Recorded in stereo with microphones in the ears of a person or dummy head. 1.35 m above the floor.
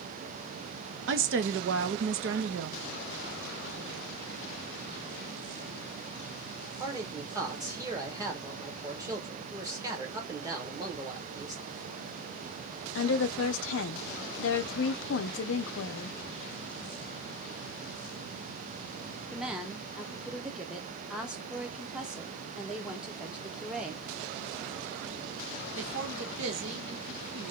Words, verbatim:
I studied a while with Mister Underhill. Pardon me, thoughts here I had about my poor children, who were scattered up and down among the wild beasts. Under the first head, there are three points of inquiry. The man, at the foot of the gibbet, asked for a confessor, and they went to fetch the curé. They formed a busy and confused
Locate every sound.
1.1 s a woman speaking: 55° right (ahead or behind), 0.6 m
6.8 s a man speaking: 15° right (ahead or behind), 0.9 m
12.9 s a woman speaking: 65° left (ahead or behind), 0.5 m
19.3 s a woman speaking: 5° right (ahead or behind), 0.6 m
25.8 s a man speaking: 65° right (ahead or behind), 1.0 m